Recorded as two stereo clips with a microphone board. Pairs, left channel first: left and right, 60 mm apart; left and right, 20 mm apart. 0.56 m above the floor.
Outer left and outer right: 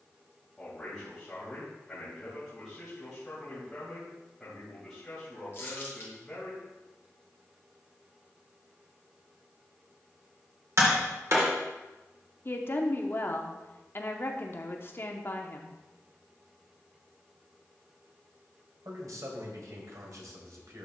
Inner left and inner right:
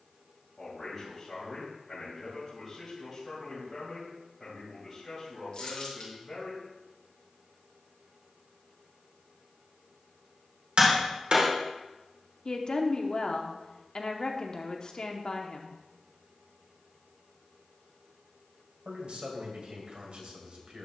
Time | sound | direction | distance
0.6 | a man speaking | 15° left (ahead or behind) | 3 m
5.5 | crumpling | 45° left (ahead or behind) | 4 m
10.8 | tapping | 55° right (ahead or behind) | 2 m
12.4 | a woman speaking | 40° left (ahead or behind) | 0.9 m
18.9 | a man speaking | 75° right (ahead or behind) | 2 m